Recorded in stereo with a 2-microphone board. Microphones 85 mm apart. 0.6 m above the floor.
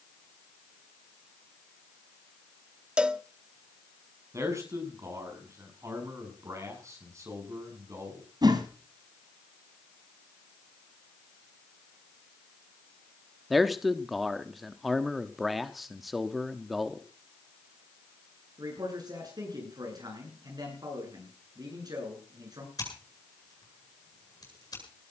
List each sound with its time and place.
3.0 s a cowbell: 10° right (ahead or behind), 0.9 m
4.3 s a man speaking: 35° right (ahead or behind), 6.5 m
8.4 s a whoosh: 55° right (ahead or behind), 2.5 m
13.5 s a man speaking: centre (ahead or behind), 1.0 m
18.6 s a man speaking: 50° right (ahead or behind), 9.5 m
22.8 s scissors: 50° left (ahead or behind), 8.5 m